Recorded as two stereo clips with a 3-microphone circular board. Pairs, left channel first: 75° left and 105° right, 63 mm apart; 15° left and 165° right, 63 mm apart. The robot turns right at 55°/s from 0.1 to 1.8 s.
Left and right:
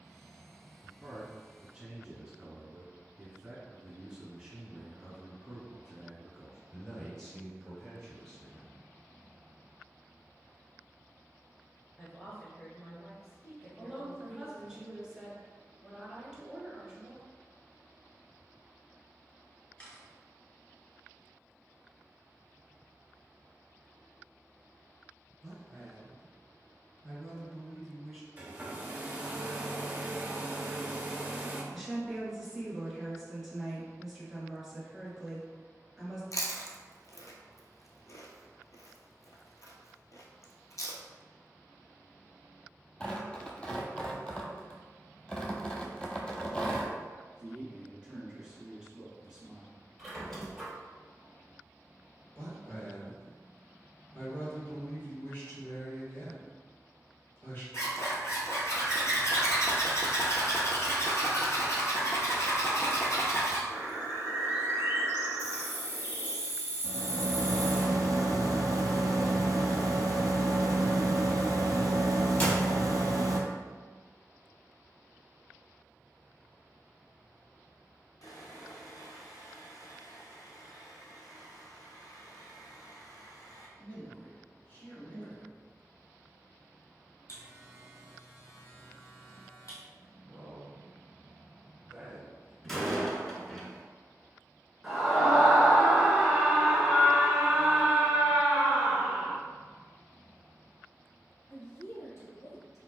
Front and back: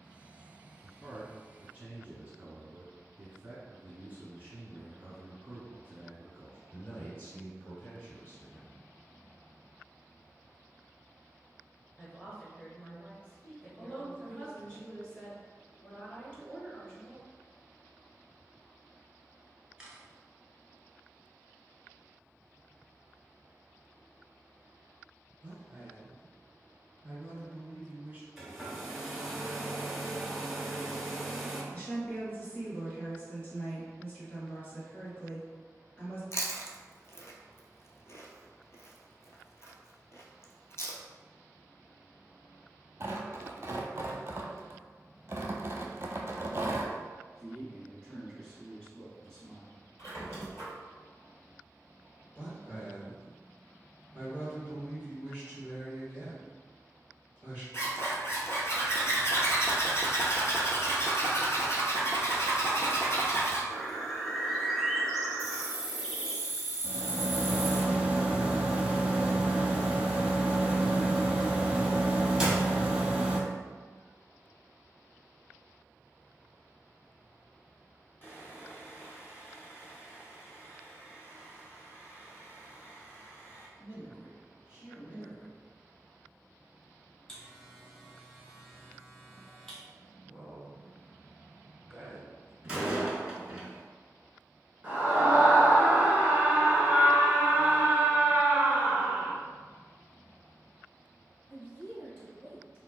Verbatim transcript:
In part, the changes, however, the effect of the use of machinery and other improvements in agriculture. The night seemed portentous to him. I've often heard my wife speak of her. Alone with her husband, she would have said, "We're not out to order, Archibald." Well, Adam, I rather believe you wish. I shan't be able to see Lord Harrison tonight, Mister Dunbar said hurriedly. I must.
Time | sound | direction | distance
0.8 | a man speaking | 145° left | 1.7 m
6.7 | a man speaking | 5° right | 1.7 m
12.0 | a woman speaking | 65° left | 1.3 m
13.8 | a woman speaking | 40° right | 1.2 m
19.8 | a camera shutter | 125° left | 1.0 m
25.4 | a man speaking | 160° left | 1.2 m
28.4 | a hair dryer | 85° right | 0.8 m
31.7 | a woman speaking | 25° right | 1.3 m
36.3 | chewing | 55° left | 0.5 m
43.0 | tearing paper | 150° left | 0.6 m
47.3 | a man speaking | 40° right | 1.5 m
50.0 | a squeak | 10° right | 1.6 m
52.4 | a man speaking | 50° left | 1.6 m
57.7 | a zipper | 50° left | 0.8 m
63.7 | a bird | 70° right | 0.9 m
65.4 | keys jangling | 20° left | 1.9 m
66.8 | a rattle | 90° right | 0.6 m
72.4 | a clap | 125° left | 1.0 m
78.2 | sawing | 65° left | 0.8 m
83.8 | a man speaking | 40° left | 1.8 m
87.3 | a buzzer | 95° left | 0.9 m
90.3 | a man speaking | 70° right | 1.1 m
92.6 | a door slam | 150° left | 0.8 m
94.8 | a scream | 170° left | 1.2 m
101.5 | a woman speaking | 65° left | 2.0 m